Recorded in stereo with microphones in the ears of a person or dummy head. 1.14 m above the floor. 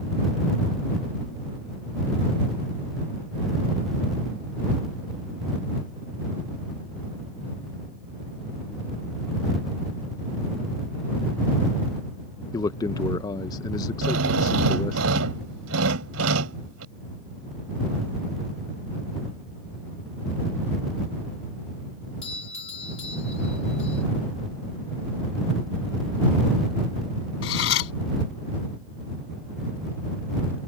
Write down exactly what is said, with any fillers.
He looked into her eyes, and his excitement seemed delicious.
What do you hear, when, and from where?
12.5 s a man speaking: 20° left (ahead or behind)
14.0 s a drill: 80° right
22.2 s a doorbell: 30° left (ahead or behind)
27.4 s cutlery clinking: 80° left